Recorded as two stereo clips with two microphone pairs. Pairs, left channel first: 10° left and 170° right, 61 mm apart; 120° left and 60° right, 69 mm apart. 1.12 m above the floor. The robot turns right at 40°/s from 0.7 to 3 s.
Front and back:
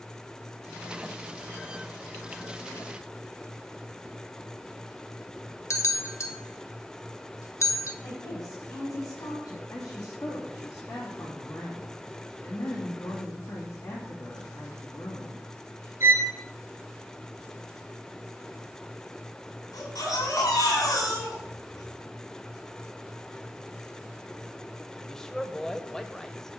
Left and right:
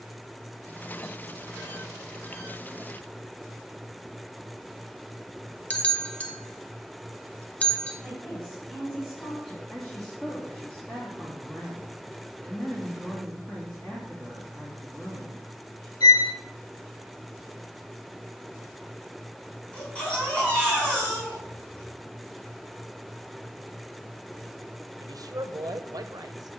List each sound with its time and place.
5.7 s a bell: 50° left, 1.0 m
8.0 s a woman speaking: 35° left, 4.5 m
9.7 s a woman speaking: 60° left, 2.5 m
16.0 s a violin: 145° left, 2.5 m
19.7 s a baby crying: 45° left, 4.5 m
25.0 s a man speaking: 70° right, 0.8 m